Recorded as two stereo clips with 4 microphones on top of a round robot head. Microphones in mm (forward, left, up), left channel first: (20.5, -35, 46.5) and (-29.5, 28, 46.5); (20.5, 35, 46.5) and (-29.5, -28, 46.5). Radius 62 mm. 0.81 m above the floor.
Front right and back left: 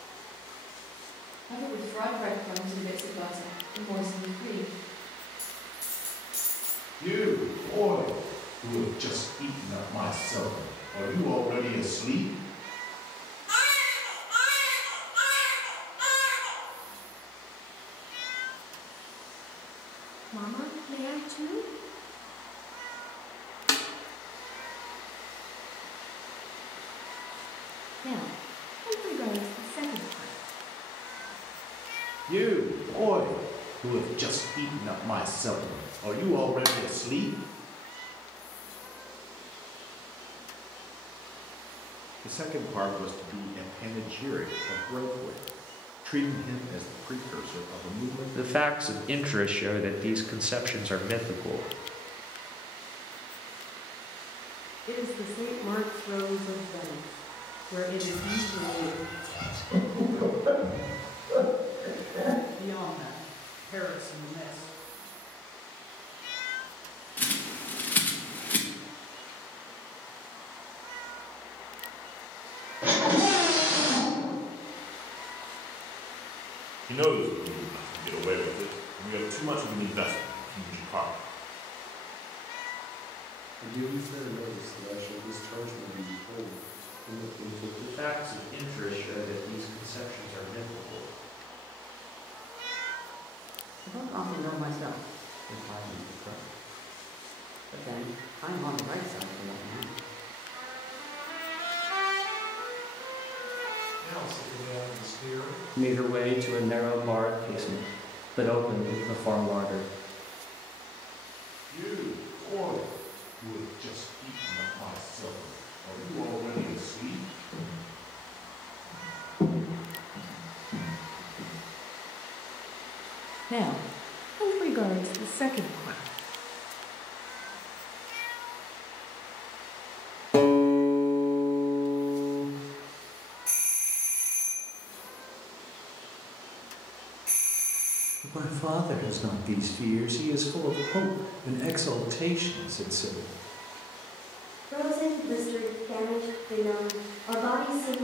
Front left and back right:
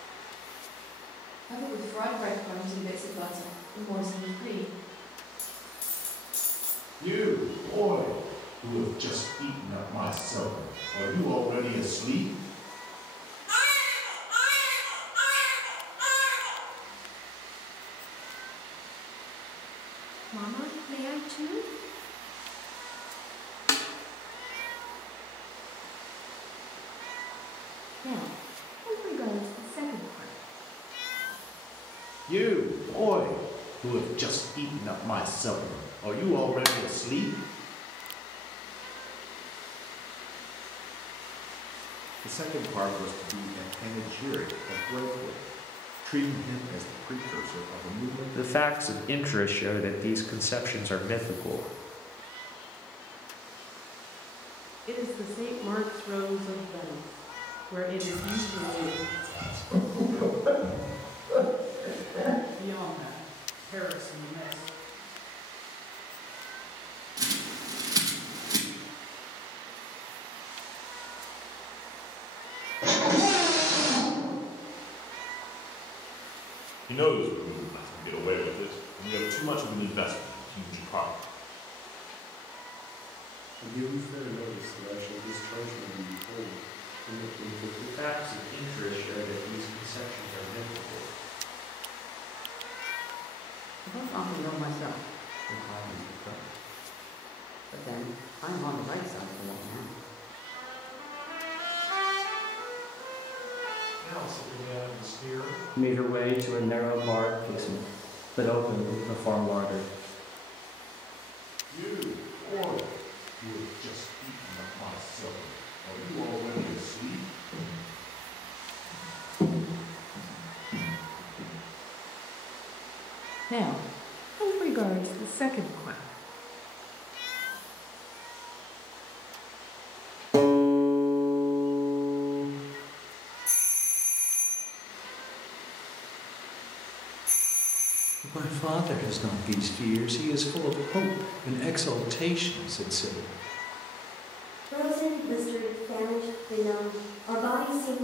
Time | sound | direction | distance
1.5 | a woman speaking | 5° right | 1.5 m
5.4 | a dropped coin | 45° left | 1.1 m
7.0 | a man speaking | 140° right | 1.5 m
13.5 | a baby crying | 15° right | 2.0 m
20.3 | a woman speaking | 25° right | 0.8 m
23.7 | a snare drum | 5° right | 0.6 m
28.0 | a woman speaking | 145° right | 0.6 m
32.3 | a man speaking | 95° left | 0.6 m
36.6 | a clap | 140° left | 0.5 m
42.2 | a man speaking | 170° right | 0.6 m
48.4 | a man speaking | 65° left | 0.5 m
54.9 | a woman speaking | 55° right | 0.6 m
58.0 | whispering | 70° right | 1.0 m
59.7 | laughter | 155° left | 1.7 m
62.6 | a man speaking | 95° right | 0.8 m
67.2 | a bird | 115° right | 0.7 m
72.8 | a scream | 170° right | 1.4 m
76.9 | a man speaking | 75° left | 0.7 m
83.6 | a man speaking | straight behind | 0.8 m
87.8 | a man speaking | straight ahead | 1.0 m
93.9 | a man speaking | 90° left | 0.7 m
100.5 | a trumpet | straight behind | 0.6 m
104.0 | a man speaking | 55° right | 2 m
105.8 | a man speaking | 45° left | 0.6 m
111.7 | a man speaking | 35° left | 1.3 m
116.6 | footsteps | 85° right | 1.1 m
123.5 | a woman speaking | straight ahead | 0.5 m
130.3 | a guitar | 105° right | 1.4 m
133.5 | a doorbell | 25° left | 1.7 m
138.2 | a man speaking | 135° left | 0.7 m
144.7 | a woman speaking | 25° left | 1.4 m